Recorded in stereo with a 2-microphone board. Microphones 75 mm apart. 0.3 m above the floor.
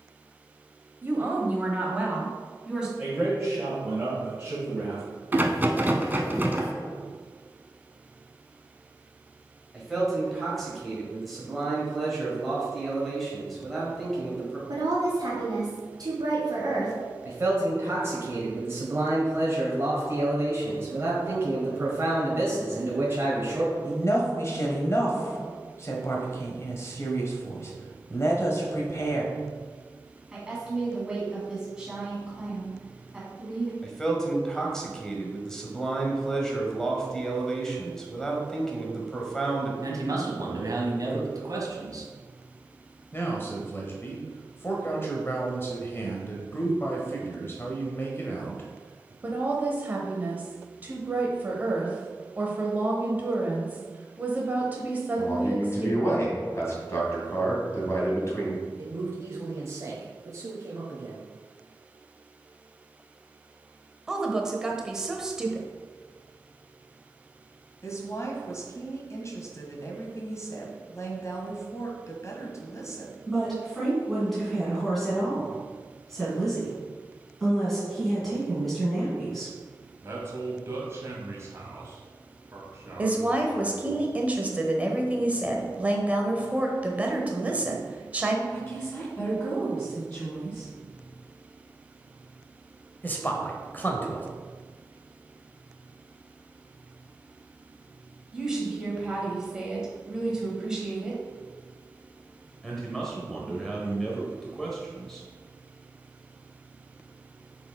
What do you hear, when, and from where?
1.0 s a woman speaking: 30° right (ahead or behind), 1.2 m; by 2.9 s 10° right (ahead or behind), 2.0 m
3.0 s a man speaking: 10° right (ahead or behind), 2 m
5.3 s a rattle: 25° right (ahead or behind), 0.7 m
9.7 s a man speaking: centre (ahead or behind), 1.8 m
14.7 s a woman speaking: 60° right (ahead or behind), 2.5 m
17.2 s a man speaking: 35° right (ahead or behind), 1.7 m
23.8 s a woman speaking: 40° left (ahead or behind), 1.4 m
30.3 s a woman speaking: 10° right (ahead or behind), 2.5 m
33.8 s a man speaking: 5° left (ahead or behind), 1.3 m
39.8 s a man speaking: 55° right (ahead or behind), 1.7 m
43.1 s a man speaking: 30° left (ahead or behind), 1.0 m
49.2 s a woman speaking: 25° right (ahead or behind), 1.0 m
55.2 s a man speaking: 40° left (ahead or behind), 2 m
58.8 s a man speaking: 40° right (ahead or behind), 1.3 m
64.1 s a woman speaking: 10° right (ahead or behind), 0.9 m
67.8 s a woman speaking: 40° left (ahead or behind), 1.5 m
73.3 s a woman speaking: centre (ahead or behind), 2.5 m
80.0 s a man speaking: 35° right (ahead or behind), 1.8 m
83.0 s a woman speaking: 20° right (ahead or behind), 0.9 m
88.5 s a woman speaking: 20° left (ahead or behind), 2.5 m
93.0 s a man speaking: 25° left (ahead or behind), 1.0 m
98.3 s a woman speaking: 10° right (ahead or behind), 1.8 m
102.6 s a man speaking: 5° left (ahead or behind), 1.2 m